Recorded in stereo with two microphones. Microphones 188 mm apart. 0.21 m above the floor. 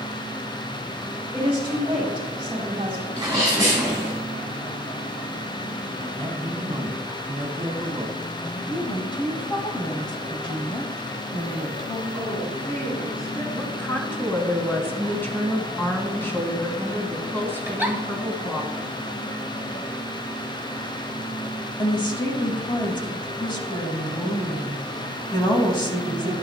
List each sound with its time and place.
1.3 s a woman speaking: 25° right (ahead or behind), 1.9 m
3.2 s a sneeze: 15° right (ahead or behind), 3 m
6.0 s a man speaking: 30° right (ahead or behind), 2 m
8.4 s a woman speaking: 25° left (ahead or behind), 1.1 m
12.1 s a woman speaking: 20° left (ahead or behind), 3.5 m
13.5 s a woman speaking: 10° left (ahead or behind), 2.0 m
17.6 s a giggle: 10° right (ahead or behind), 1.5 m
21.8 s a woman speaking: 25° left (ahead or behind), 1.5 m